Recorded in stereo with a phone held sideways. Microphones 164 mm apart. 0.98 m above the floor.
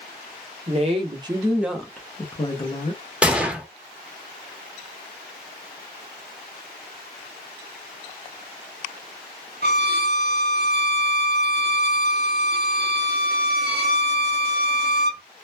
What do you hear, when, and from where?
0.7 s a woman speaking: 40° right (ahead or behind), 1.0 m; by 3.0 s 45° left (ahead or behind), 0.9 m
3.2 s a gunshot: 5° right (ahead or behind), 0.7 m
9.6 s a violin: 65° right (ahead or behind), 0.8 m